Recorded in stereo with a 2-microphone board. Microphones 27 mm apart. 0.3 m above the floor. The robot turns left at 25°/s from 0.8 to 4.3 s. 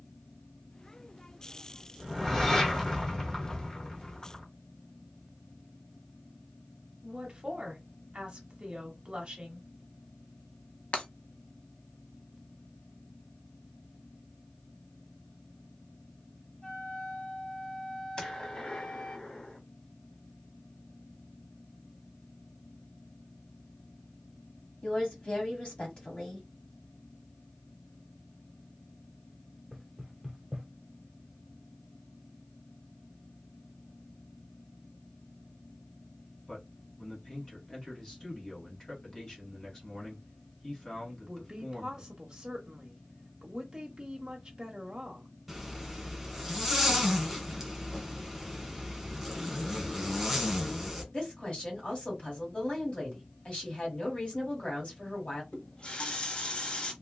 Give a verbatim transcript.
What for? Asked Theo, blushing. Yours very respectfully, But when the painter entered his studio in trepidation the next morning, he found that would the be form possible, of... certainly, but would they be much better off? This question also puzzled the landlady, as she had no reasonable grounds for her wild...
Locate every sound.
2.0 s a whoosh: 170° left, 1.4 m; by 4.5 s 110° left, 1.4 m
7.0 s a woman speaking: 35° right (ahead or behind), 1.3 m
10.9 s breaking glass: 55° left (ahead or behind), 1.0 m
16.6 s a flute: 45° left (ahead or behind), 0.8 m
18.2 s a gunshot: 35° left (ahead or behind), 1.2 m
24.8 s a woman speaking: 45° left (ahead or behind), 2 m
29.7 s knocking: centre (ahead or behind), 0.7 m
36.5 s a man speaking: 30° left (ahead or behind), 1.9 m
41.1 s a woman speaking: 15° right (ahead or behind), 0.9 m
45.5 s a zipper: centre (ahead or behind), 1.5 m
51.1 s a woman speaking: 50° left (ahead or behind), 2 m
55.5 s a running tap: 40° left (ahead or behind), 0.9 m